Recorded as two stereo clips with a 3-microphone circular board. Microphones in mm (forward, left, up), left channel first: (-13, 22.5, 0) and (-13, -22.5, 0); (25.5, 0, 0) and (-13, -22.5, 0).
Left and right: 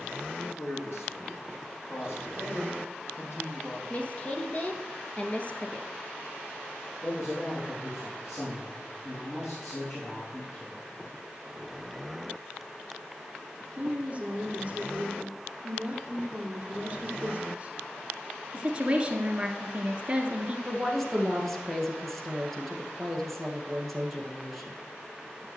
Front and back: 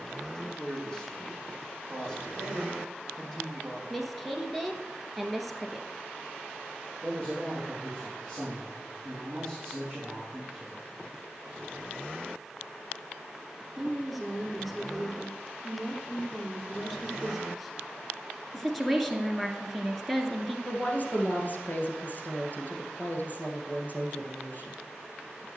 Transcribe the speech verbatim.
Miss Katie did, and Miss Cricket. There was a radical defect somewhere, and I must search it out and kill it. Henry was lying until later, and left him alone to rest his business. The situation, remarked the Phoenix, does indeed. But what is the loudest praise of his skeleton to the quietest love of one's own generation?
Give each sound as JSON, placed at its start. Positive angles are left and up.
{"t": 0.3, "sound": "a man speaking", "azimuth_deg": 115, "distance_m": 5.0}
{"t": 3.9, "sound": "a woman speaking", "azimuth_deg": 115, "distance_m": 1.3}
{"t": 7.0, "sound": "a man speaking", "azimuth_deg": 120, "distance_m": 4.5}
{"t": 13.8, "sound": "a woman speaking", "azimuth_deg": -60, "distance_m": 1.6}
{"t": 18.5, "sound": "a woman speaking", "azimuth_deg": -55, "distance_m": 1.5}
{"t": 20.6, "sound": "a woman speaking", "azimuth_deg": 10, "distance_m": 2.0}